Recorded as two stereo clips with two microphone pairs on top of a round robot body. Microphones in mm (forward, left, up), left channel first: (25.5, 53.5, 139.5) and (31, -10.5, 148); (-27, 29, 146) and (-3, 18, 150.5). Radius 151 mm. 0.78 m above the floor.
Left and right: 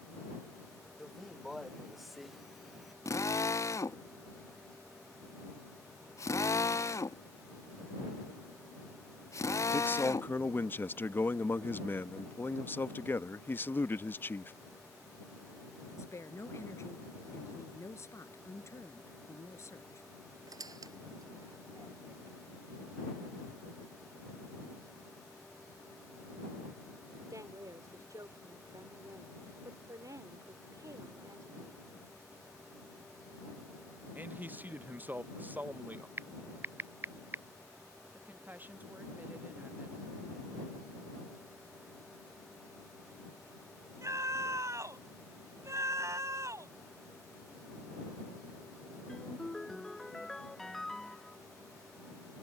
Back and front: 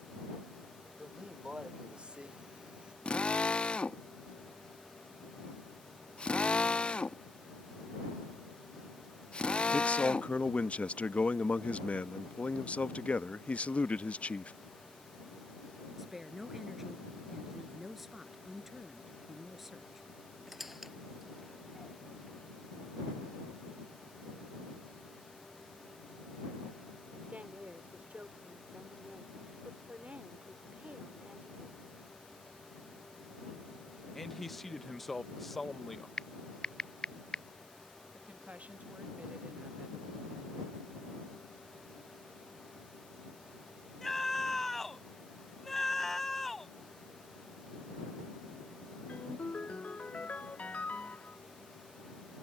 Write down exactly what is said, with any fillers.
Eu vim embora com você. Dick saw Colonel Winchester going among his men, and pulling himself together, he saluted his chief. Spare no energy and leave no spot unturned in your search. Danvers was joking down the road, but Fernand was pale and agitated. And he seated himself solemnly up. The confessions were admitted and amended.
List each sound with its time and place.
1.0 s a man speaking: 10° left
3.0 s a drill: 120° left
9.7 s a man speaking: 145° left
16.0 s a woman speaking: 55° left
20.5 s a squeak: 110° right
27.3 s a woman speaking: 50° right
34.1 s a man speaking: 135° right
36.2 s typing on a keyboard: 140° right
38.1 s a woman speaking: 25° right
44.0 s a scream: 125° right
49.1 s a ringtone: straight behind